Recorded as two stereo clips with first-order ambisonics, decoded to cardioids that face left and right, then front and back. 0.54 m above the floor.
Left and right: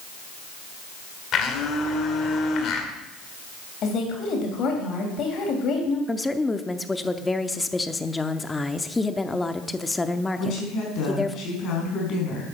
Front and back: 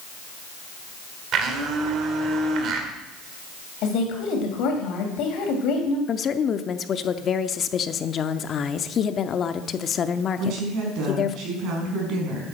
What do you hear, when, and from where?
1.3 s a blender: 135° left, 2 m
3.8 s a woman speaking: 40° left, 3.5 m
6.1 s a woman speaking: 20° left, 0.7 m
10.4 s a woman speaking: 140° left, 5 m